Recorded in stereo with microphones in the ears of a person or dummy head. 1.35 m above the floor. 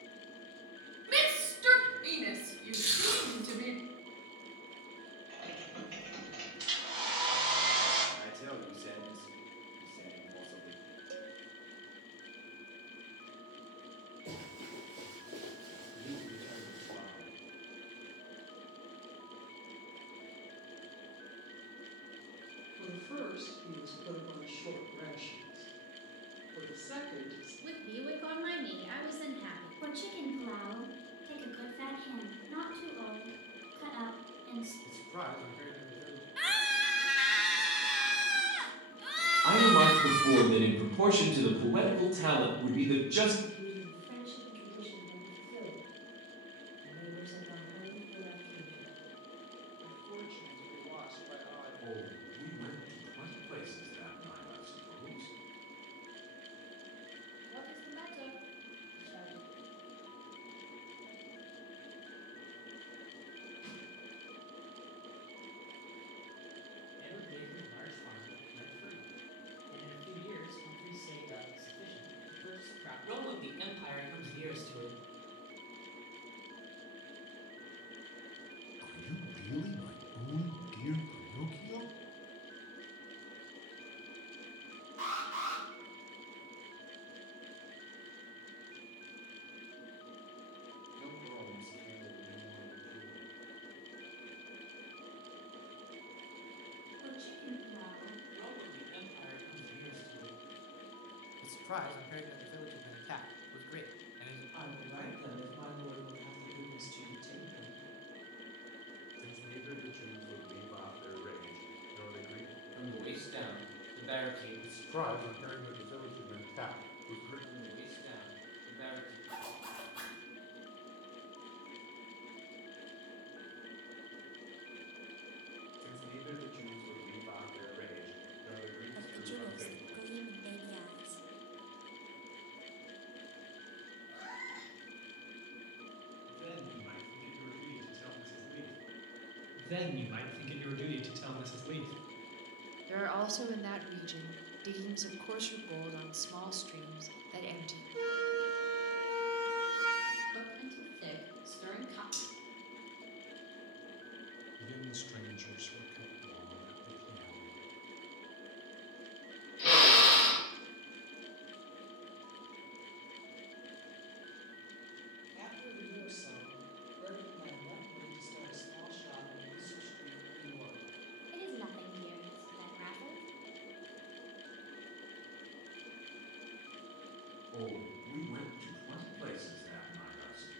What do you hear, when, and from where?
1.1 s a shout: 65° right (ahead or behind), 1.4 m
2.7 s crushing: 70° right (ahead or behind), 2.0 m
5.3 s typing on a keyboard: 45° right (ahead or behind), 1.5 m
6.6 s a hair dryer: 30° right (ahead or behind), 1.1 m
8.2 s a man speaking: 70° right (ahead or behind), 1.8 m
11.1 s a cowbell: 80° right, 0.5 m
14.2 s running footsteps: 40° right (ahead or behind), 1.8 m; by 16.9 s 45° right (ahead or behind), 3 m
15.9 s a man speaking: 65° right (ahead or behind), 1.8 m
22.8 s a woman speaking: 30° right (ahead or behind), 1.0 m
27.6 s a woman speaking: 60° right (ahead or behind), 0.6 m
29.8 s a woman speaking: 65° right (ahead or behind), 2 m
34.9 s a man speaking: 5° left (ahead or behind), 0.6 m
36.4 s a scream: 5° right (ahead or behind), 0.6 m
39.4 s a man speaking: 50° right (ahead or behind), 0.7 m
43.4 s a woman speaking: 35° right (ahead or behind), 1.3 m
49.8 s a woman speaking: 30° right (ahead or behind), 0.9 m
51.8 s a man speaking: 90° right, 1.4 m
57.5 s a woman speaking: 65° right (ahead or behind), 2.0 m
63.6 s a snare drum: 50° right (ahead or behind), 2.5 m
67.0 s a man speaking: 35° left (ahead or behind), 1.2 m
73.0 s a man speaking: 45° right (ahead or behind), 1.8 m
78.8 s a man speaking: 70° left (ahead or behind), 0.5 m
85.0 s an alarm: 65° right (ahead or behind), 2 m
91.0 s a man speaking: 30° right (ahead or behind), 0.8 m
97.0 s a woman speaking: 75° right (ahead or behind), 0.7 m
98.3 s a man speaking: 75° right (ahead or behind), 1.7 m
101.4 s a man speaking: 75° left (ahead or behind), 0.5 m
104.5 s a woman speaking: 55° right (ahead or behind), 2.5 m
109.2 s a man speaking: 15° left (ahead or behind), 0.9 m
112.8 s a man speaking: 30° right (ahead or behind), 1.2 m
114.6 s a man speaking: 25° left (ahead or behind), 0.5 m
117.5 s a man speaking: 75° right (ahead or behind), 0.9 m
119.3 s a zipper: 5° left (ahead or behind), 1.5 m
125.8 s a man speaking: 35° right (ahead or behind), 1.1 m
128.9 s a woman speaking: 70° right (ahead or behind), 0.5 m
134.1 s a cat meowing: 10° left (ahead or behind), 1.0 m
136.3 s a man speaking: 80° right, 2 m
139.6 s a man speaking: 55° right (ahead or behind), 1.1 m
142.9 s a woman speaking: 70° right (ahead or behind), 0.5 m
147.9 s a flute: 75° right (ahead or behind), 1.4 m
150.3 s a woman speaking: 70° right (ahead or behind), 1.6 m
152.1 s breathing: 35° right (ahead or behind), 0.9 m
154.6 s a man speaking: 65° left (ahead or behind), 0.5 m
159.6 s a drill: 20° left (ahead or behind), 0.8 m
165.3 s a woman speaking: 45° right (ahead or behind), 2 m
171.3 s a woman speaking: 20° right (ahead or behind), 0.5 m
177.5 s a man speaking: 80° right, 1.2 m